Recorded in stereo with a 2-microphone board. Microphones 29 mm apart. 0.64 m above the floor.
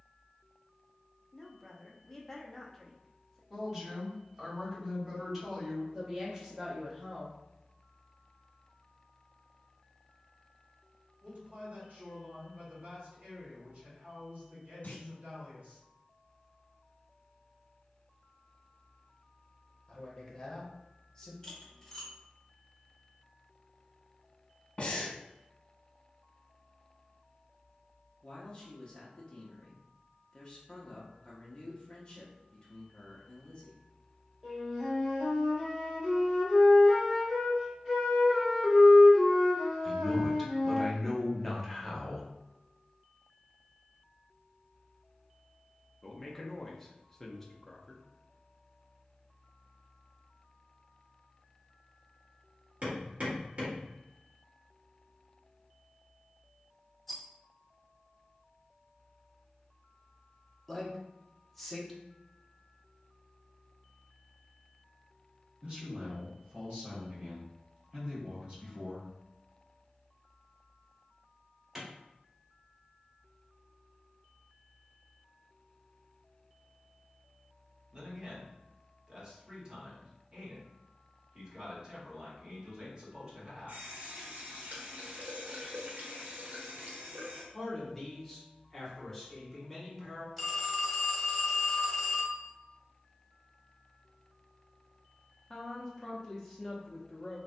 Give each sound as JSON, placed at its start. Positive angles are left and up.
{"t": 1.3, "sound": "a woman speaking", "side_deg": 10, "distance_m": 0.6}
{"t": 3.5, "sound": "a woman speaking", "side_deg": -15, "distance_m": 1.5}
{"t": 5.9, "sound": "a woman speaking", "side_deg": -15, "distance_m": 0.6}
{"t": 11.2, "sound": "a man speaking", "side_deg": -45, "distance_m": 1.8}
{"t": 14.8, "sound": "a clunk", "side_deg": 60, "distance_m": 1.2}
{"t": 19.9, "sound": "a man speaking", "side_deg": 15, "distance_m": 0.9}
{"t": 21.4, "sound": "cutlery clinking", "side_deg": 15, "distance_m": 0.9}
{"t": 24.8, "sound": "breathing", "side_deg": 40, "distance_m": 0.7}
{"t": 28.2, "sound": "a man speaking", "side_deg": 35, "distance_m": 0.6}
{"t": 34.4, "sound": "a flute", "side_deg": -15, "distance_m": 1.1}
{"t": 39.8, "sound": "a man speaking", "side_deg": 5, "distance_m": 0.8}
{"t": 46.0, "sound": "a man speaking", "side_deg": 15, "distance_m": 0.5}
{"t": 52.8, "sound": "hammering", "side_deg": -45, "distance_m": 1.2}
{"t": 57.1, "sound": "a rattle", "side_deg": 10, "distance_m": 0.8}
{"t": 60.7, "sound": "a man speaking", "side_deg": 5, "distance_m": 0.6}
{"t": 65.6, "sound": "a man speaking", "side_deg": -35, "distance_m": 1.5}
{"t": 71.8, "sound": "a clap", "side_deg": -10, "distance_m": 1.1}
{"t": 77.9, "sound": "a man speaking", "side_deg": -30, "distance_m": 1.1}
{"t": 83.7, "sound": "a running tap", "side_deg": -60, "distance_m": 0.8}
{"t": 87.5, "sound": "a man speaking", "side_deg": 5, "distance_m": 1.4}
{"t": 90.4, "sound": "a phone ringing", "side_deg": -5, "distance_m": 1.3}
{"t": 95.5, "sound": "a woman speaking", "side_deg": 15, "distance_m": 0.5}